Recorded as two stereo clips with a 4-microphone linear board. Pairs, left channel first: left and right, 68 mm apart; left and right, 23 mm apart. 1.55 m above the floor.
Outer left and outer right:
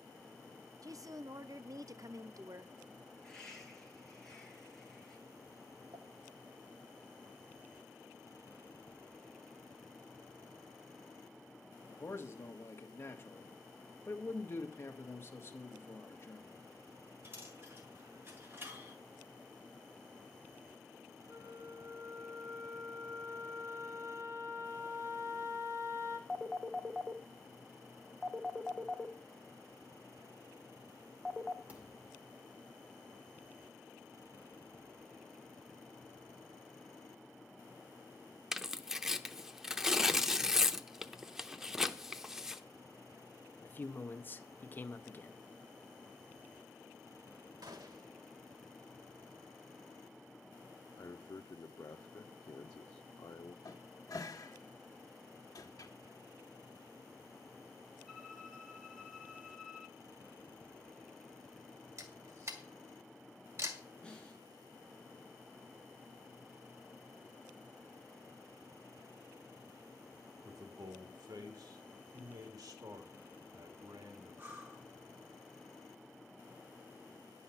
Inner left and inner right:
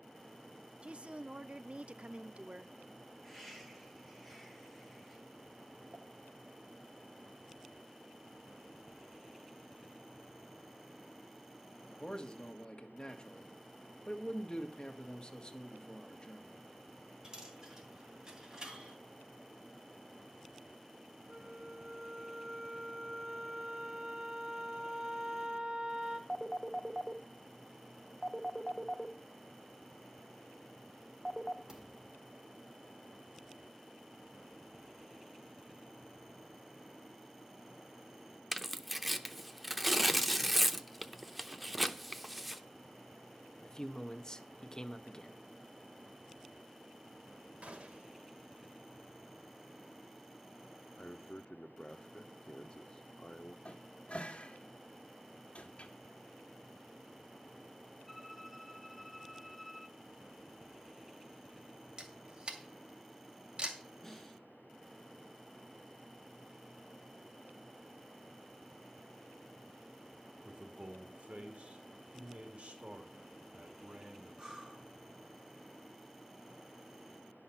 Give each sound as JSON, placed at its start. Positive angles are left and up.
{"t": 0.8, "sound": "a woman speaking", "side_deg": -55, "distance_m": 0.5}
{"t": 3.2, "sound": "laughter", "side_deg": 5, "distance_m": 8.5}
{"t": 5.9, "sound": "a pop", "side_deg": -70, "distance_m": 2.5}
{"t": 11.9, "sound": "a man speaking", "side_deg": 35, "distance_m": 1.5}
{"t": 17.2, "sound": "a dropped coin", "side_deg": -35, "distance_m": 3.0}
{"t": 21.3, "sound": "a flute", "side_deg": -50, "distance_m": 2.5}
{"t": 26.3, "sound": "a phone ringing", "side_deg": 0, "distance_m": 0.8}
{"t": 31.7, "sound": "a thud", "side_deg": -25, "distance_m": 2.0}
{"t": 38.5, "sound": "tearing paper", "side_deg": -10, "distance_m": 0.7}
{"t": 43.6, "sound": "a man speaking", "side_deg": 30, "distance_m": 0.8}
{"t": 47.6, "sound": "a gunshot", "side_deg": -85, "distance_m": 1.8}
{"t": 51.0, "sound": "a man speaking", "side_deg": 55, "distance_m": 0.5}
{"t": 53.6, "sound": "a cupboard door", "side_deg": 60, "distance_m": 1.4}
{"t": 58.1, "sound": "a violin", "side_deg": -5, "distance_m": 6.0}
{"t": 62.0, "sound": "a camera shutter", "side_deg": -50, "distance_m": 2.0}
{"t": 64.0, "sound": "a snare drum", "side_deg": 10, "distance_m": 5.5}
{"t": 70.4, "sound": "a man speaking", "side_deg": -80, "distance_m": 2.5}
{"t": 74.4, "sound": "breathing", "side_deg": -35, "distance_m": 7.0}